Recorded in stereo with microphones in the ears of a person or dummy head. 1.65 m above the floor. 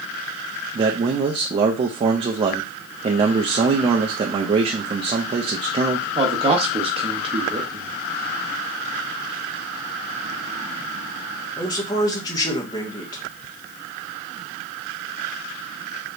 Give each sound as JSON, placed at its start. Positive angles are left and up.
{"t": 0.7, "sound": "a man speaking", "side_deg": -25, "distance_m": 0.5}
{"t": 6.2, "sound": "a man speaking", "side_deg": -35, "distance_m": 0.9}
{"t": 11.6, "sound": "a man speaking", "side_deg": 20, "distance_m": 1.7}